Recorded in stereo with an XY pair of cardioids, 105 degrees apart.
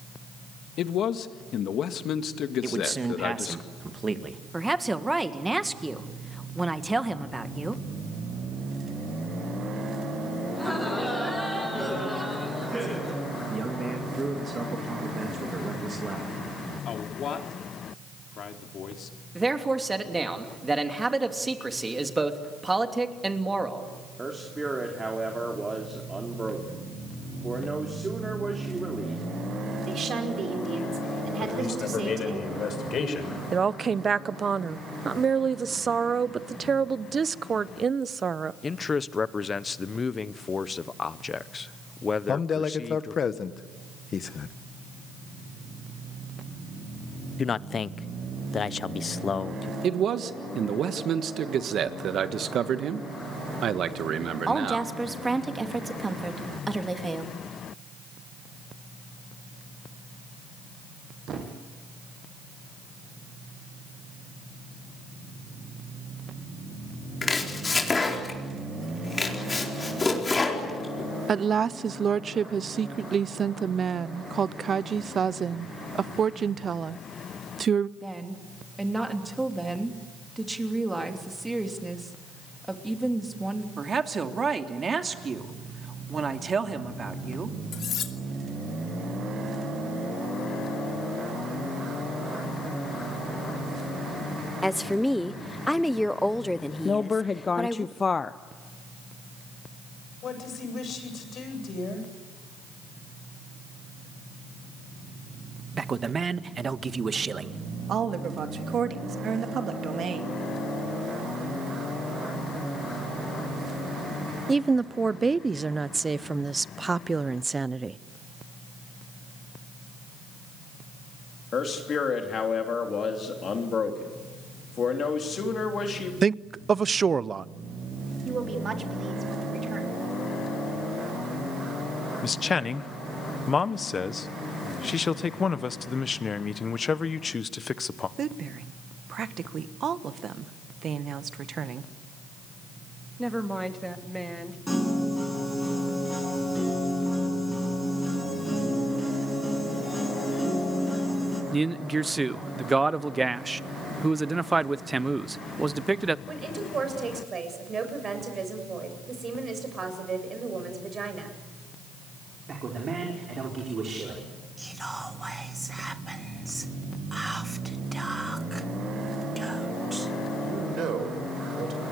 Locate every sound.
0.8 s a man speaking: 65° left, 1.8 m
2.6 s a man speaking: 25° right, 2 m
4.5 s a woman speaking: 15° right, 1.9 m
10.5 s laughter: 10° right, 9.5 m
13.5 s a man speaking: 30° right, 2.5 m
16.9 s a man speaking: 60° left, 3 m
19.4 s a man speaking: 20° right, 3 m
24.2 s a man speaking: 20° right, 3.5 m
29.9 s a woman speaking: 55° right, 5 m
31.4 s a man speaking: 55° left, 6 m
33.5 s a woman speaking: 40° right, 0.9 m
38.6 s a man speaking: 35° left, 1.0 m
42.3 s a man speaking: 45° left, 1.4 m
47.4 s a man speaking: 40° left, 0.7 m
49.8 s a man speaking: 60° right, 1.6 m
54.5 s a woman speaking: 20° right, 3 m
61.3 s a thud: 60° right, 6.5 m
67.2 s chopping: 25° left, 4.5 m
71.3 s a woman speaking: 45° right, 0.6 m
78.0 s a woman speaking: 10° right, 3 m
83.8 s a woman speaking: 35° right, 2.5 m
87.7 s cutlery clinking: 65° left, 2.5 m
94.6 s a woman speaking: 5° left, 0.7 m
96.8 s a woman speaking: 30° left, 0.6 m
100.2 s a woman speaking: 55° left, 8.5 m
105.8 s a man speaking: 35° right, 1.2 m
107.9 s a woman speaking: 55° right, 2.5 m
114.5 s a woman speaking: 25° right, 0.7 m
121.5 s a man speaking: 50° left, 3.5 m
126.2 s a man speaking: 35° right, 0.6 m
128.2 s a woman speaking: 35° right, 4 m
132.2 s a man speaking: 35° left, 1.2 m
138.2 s a woman speaking: 50° right, 1.5 m
143.2 s a woman speaking: 5° right, 2.5 m
144.7 s a piano: 5° left, 9.5 m
151.5 s a man speaking: 20° right, 0.7 m
156.3 s a woman speaking: 40° right, 7 m
162.5 s a man speaking: 45° right, 5 m
164.6 s whispering: 10° right, 1.9 m
170.4 s a man speaking: 70° right, 5.5 m